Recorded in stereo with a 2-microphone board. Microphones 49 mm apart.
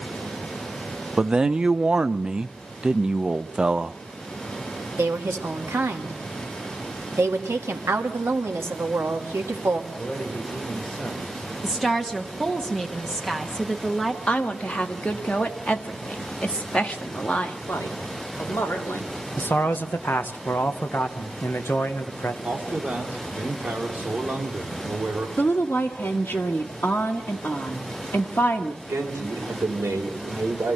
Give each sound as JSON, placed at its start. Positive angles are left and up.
{"t": 1.2, "sound": "a man speaking", "side_deg": -20, "distance_m": 0.7}
{"t": 5.0, "sound": "a woman speaking", "side_deg": -60, "distance_m": 2.5}
{"t": 9.9, "sound": "a man speaking", "side_deg": 15, "distance_m": 5.0}
{"t": 11.6, "sound": "a woman speaking", "side_deg": -5, "distance_m": 1.2}
{"t": 14.3, "sound": "a woman speaking", "side_deg": 25, "distance_m": 1.6}
{"t": 17.7, "sound": "a man speaking", "side_deg": 50, "distance_m": 3.5}
{"t": 19.4, "sound": "a man speaking", "side_deg": 45, "distance_m": 1.2}
{"t": 22.4, "sound": "a man speaking", "side_deg": -30, "distance_m": 2.5}
{"t": 25.4, "sound": "a woman speaking", "side_deg": 40, "distance_m": 1.4}
{"t": 28.8, "sound": "a man speaking", "side_deg": -70, "distance_m": 4.0}